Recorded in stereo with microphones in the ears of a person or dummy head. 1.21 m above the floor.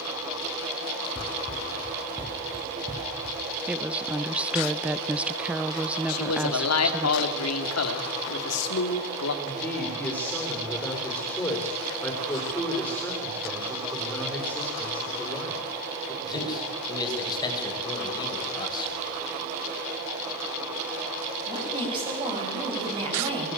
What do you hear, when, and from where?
1.1 s running footsteps: 10° left (ahead or behind), 4 m; by 3.4 s 15° right (ahead or behind), 5.5 m
3.7 s a woman speaking: 5° right (ahead or behind), 0.5 m
6.1 s a man speaking: 90° left, 2.5 m
9.4 s a man speaking: 10° left (ahead or behind), 3.5 m
16.2 s a man speaking: 25° left (ahead or behind), 6 m
21.5 s a woman speaking: 25° right (ahead or behind), 9.5 m